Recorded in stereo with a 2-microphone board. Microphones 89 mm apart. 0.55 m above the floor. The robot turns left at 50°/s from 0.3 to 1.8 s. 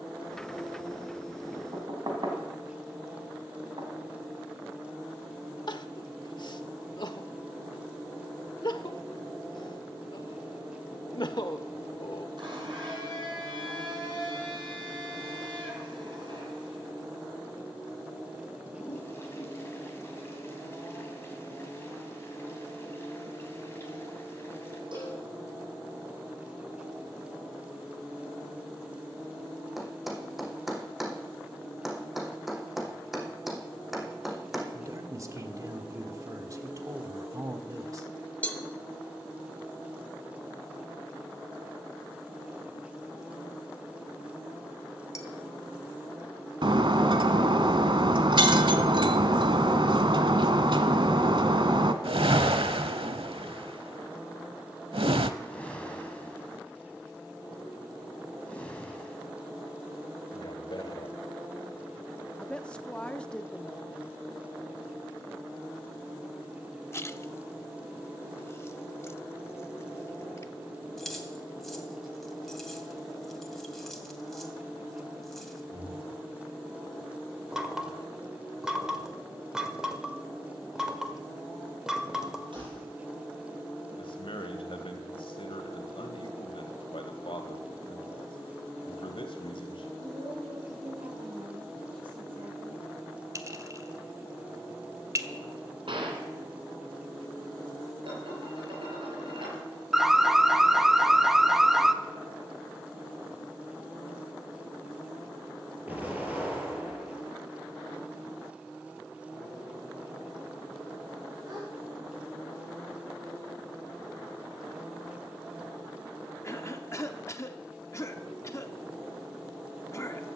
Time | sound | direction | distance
1.6 | knocking | 70° right (ahead or behind) | 3 m
5.7 | crying | 55° left (ahead or behind) | 0.8 m
12.4 | a blender | 60° right (ahead or behind) | 6 m
18.7 | a toilet flushing | 25° left (ahead or behind) | 3 m
24.9 | a cowbell | 60° right (ahead or behind) | 9 m
29.8 | a thud | centre (ahead or behind) | 2 m
34.7 | a man speaking | 40° right (ahead or behind) | 1.5 m
38.4 | a cowbell | 15° left (ahead or behind) | 1.4 m
45.1 | dishes clattering | 35° left (ahead or behind) | 1.7 m
46.6 | breaking glass | 65° right (ahead or behind) | 1.1 m
52.0 | a whoosh | 85° right | 0.9 m
55.4 | a whoosh | 15° left (ahead or behind) | 2.5 m
60.3 | a man speaking | 55° left (ahead or behind) | 1.9 m
62.4 | a woman speaking | 10° left (ahead or behind) | 0.7 m
66.9 | a splash | 30° left (ahead or behind) | 0.5 m
71.0 | keys jangling | 5° left (ahead or behind) | 2 m
75.7 | breathing | 70° right (ahead or behind) | 9.5 m
77.5 | knocking | 5° right (ahead or behind) | 1.6 m
82.5 | keys jangling | 65° right (ahead or behind) | 9 m
84.0 | a man speaking | 75° left (ahead or behind) | 2.5 m
90.0 | a woman speaking | 65° right (ahead or behind) | 6.5 m
93.3 | a clink | 35° right (ahead or behind) | 1.2 m
95.9 | a gunshot | 70° right (ahead or behind) | 3 m
98.0 | dishes clattering | 65° right (ahead or behind) | 7 m
99.9 | an alarm | 5° right (ahead or behind) | 0.8 m
105.9 | an explosion | 20° right (ahead or behind) | 4.5 m
111.5 | a gasp | 55° right (ahead or behind) | 7.5 m
116.4 | a cough | 35° left (ahead or behind) | 1.0 m